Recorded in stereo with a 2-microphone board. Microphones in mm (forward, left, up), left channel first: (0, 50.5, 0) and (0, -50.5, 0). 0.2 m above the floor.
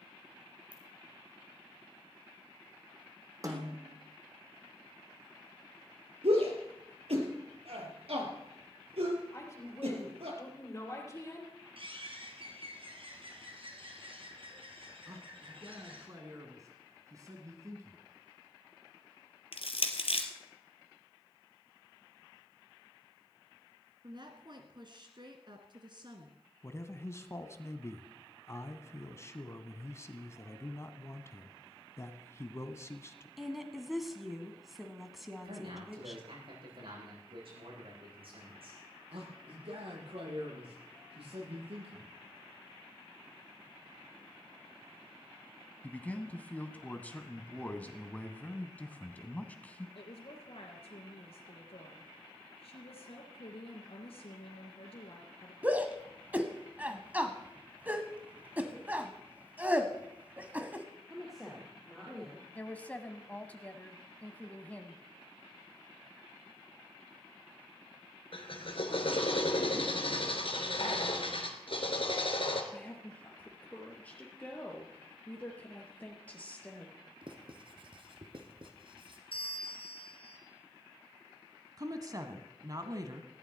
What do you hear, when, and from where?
0.7 s a ringtone: 15° right (ahead or behind), 4 m
3.4 s a snare drum: 35° right (ahead or behind), 3 m
6.2 s a shout: 75° right (ahead or behind), 5 m
9.3 s a woman speaking: 30° left (ahead or behind), 6 m
11.8 s a bird: 60° right (ahead or behind), 3 m
15.1 s a man speaking: 35° right (ahead or behind), 2 m
19.5 s crushing: 70° left (ahead or behind), 1.8 m
24.0 s a woman speaking: 50° right (ahead or behind), 2.0 m
26.6 s a man speaking: 30° left (ahead or behind), 1.3 m
33.4 s a woman speaking: centre (ahead or behind), 1.6 m
35.4 s a man speaking: 65° right (ahead or behind), 8.5 m
39.1 s a man speaking: 70° right (ahead or behind), 7.5 m
45.8 s a man speaking: 15° left (ahead or behind), 1.6 m
50.0 s a woman speaking: 70° left (ahead or behind), 3 m
55.6 s a shout: 15° right (ahead or behind), 1.0 m
61.1 s a woman speaking: 5° right (ahead or behind), 4.5 m
62.5 s a woman speaking: 15° left (ahead or behind), 1.1 m
68.3 s a drill: 60° left (ahead or behind), 2 m
72.7 s a woman speaking: 15° left (ahead or behind), 3.5 m
77.2 s writing: 55° right (ahead or behind), 2 m
79.3 s a bell: 65° left (ahead or behind), 1.7 m
81.8 s a woman speaking: 40° right (ahead or behind), 1.2 m